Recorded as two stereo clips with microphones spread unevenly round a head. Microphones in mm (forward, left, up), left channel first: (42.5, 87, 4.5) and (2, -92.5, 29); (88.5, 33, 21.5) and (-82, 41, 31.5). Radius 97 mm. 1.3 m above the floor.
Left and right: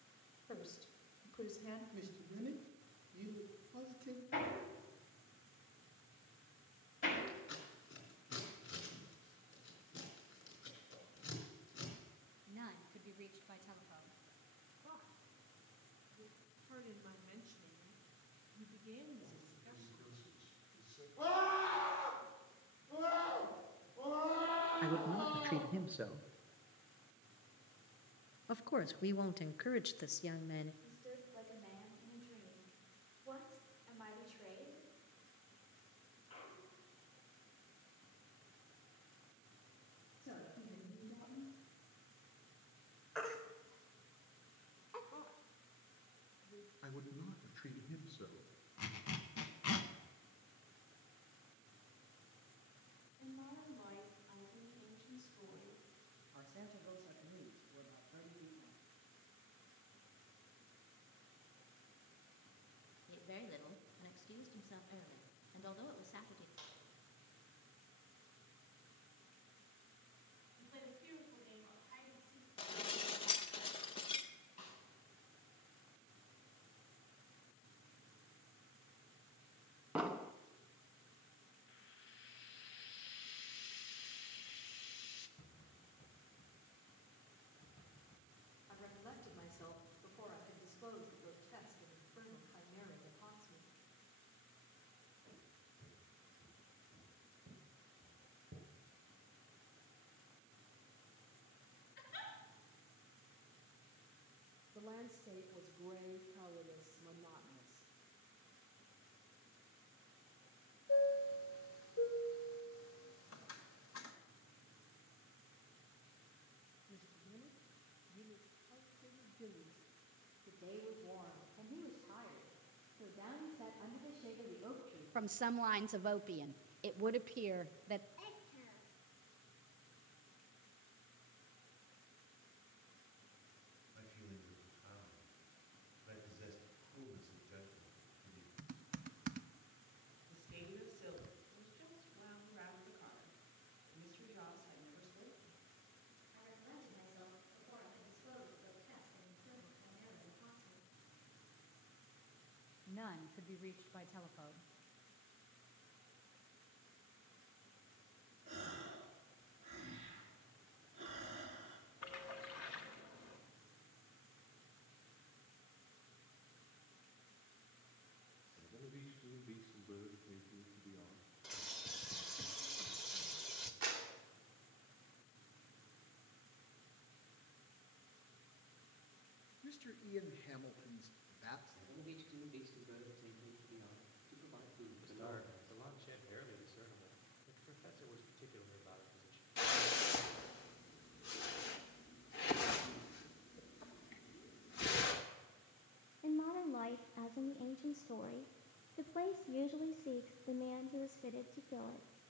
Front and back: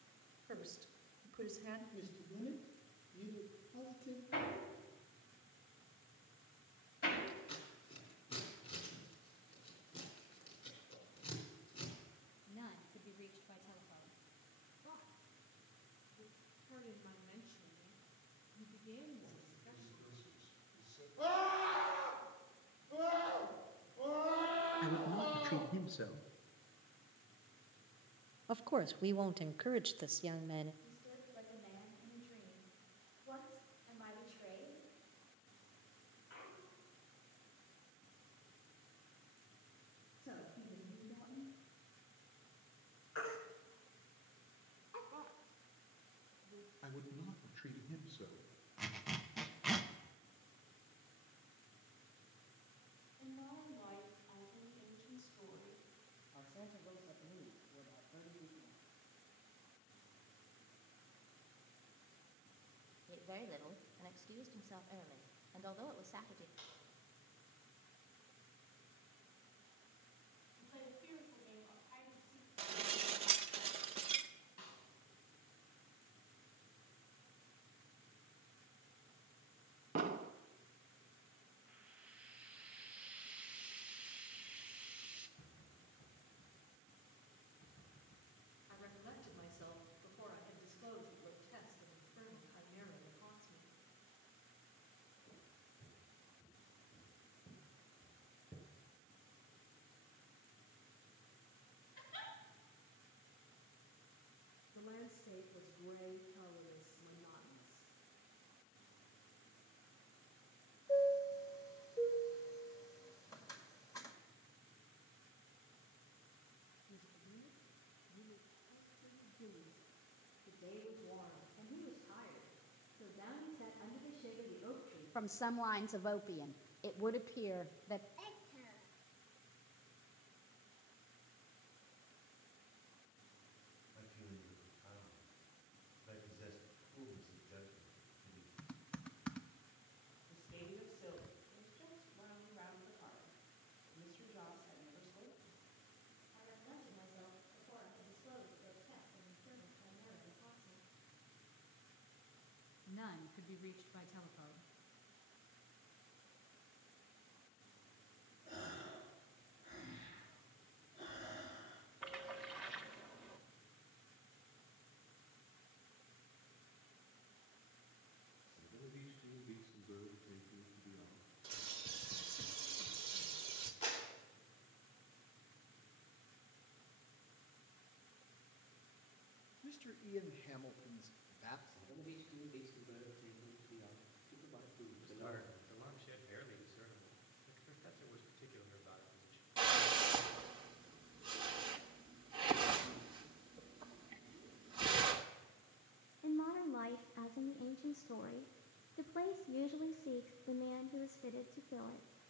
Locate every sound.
0.5 s a woman speaking: 140° left, 1.7 m
1.9 s a man speaking: 65° right, 2 m
4.3 s hammering: 25° left, 6.5 m
7.3 s scissors: 55° left, 4 m
12.5 s a woman speaking: 60° right, 1.5 m
14.8 s a woman speaking: 55° right, 2 m
19.1 s a man speaking: 10° left, 7 m
21.2 s a scream: straight ahead, 4 m
24.8 s a man speaking: 20° right, 1.1 m
28.5 s a woman speaking: 115° left, 0.5 m
30.8 s a woman speaking: 15° right, 5.5 m
36.3 s a clunk: 20° left, 2 m
40.2 s a woman speaking: 35° left, 3.5 m
43.1 s a baby crying: 15° right, 1.9 m
45.1 s a woman speaking: 135° left, 1.4 m
46.8 s a man speaking: 50° left, 1.6 m
48.8 s a zipper: 85° left, 1.0 m
53.2 s a woman speaking: 45° left, 4.5 m
56.3 s a man speaking: 70° right, 1.4 m
63.1 s a woman speaking: 105° left, 1.4 m
66.6 s a crack: 35° right, 9 m
70.6 s a woman speaking: 70° right, 5 m
72.6 s dishes clattering: 140° left, 0.6 m
74.6 s a snare drum: 25° left, 3.5 m
80.0 s an explosion: 175° right, 0.6 m
81.7 s frying: 100° left, 0.7 m
85.4 s tapping: 15° left, 5.5 m
88.7 s a woman speaking: straight ahead, 4.5 m
95.2 s footsteps: 40° right, 8 m; by 98.7 s 75° right, 6 m
102.0 s a giggle: 40° left, 4.5 m
104.8 s a woman speaking: 30° right, 1.5 m
110.9 s a chime: 65° left, 2.0 m
116.9 s a man speaking: 10° right, 1.9 m
120.5 s a woman speaking: 40° right, 2.5 m
125.2 s a woman speaking: 65° right, 0.5 m
128.2 s a child speaking: 85° left, 1.7 m
133.9 s a man speaking: 70° right, 4.5 m
138.6 s typing on a keyboard: 80° right, 0.5 m
140.3 s a woman speaking: 70° right, 3.5 m
146.3 s a woman speaking: 65° right, 9.5 m
152.9 s a woman speaking: straight ahead, 0.8 m
158.5 s a gasp: 60° right, 2.5 m
162.0 s a splash: 85° left, 1.7 m
168.5 s a man speaking: 5° right, 1.8 m
171.4 s a bird: 175° right, 1.1 m
173.8 s a clap: 60° right, 3 m
179.6 s a man speaking: 45° left, 1.3 m
181.7 s a man speaking: 50° right, 3.5 m
184.9 s a man speaking: 10° left, 2.5 m
189.6 s a whoosh: 115° left, 1.4 m
196.2 s a woman speaking: 25° left, 0.6 m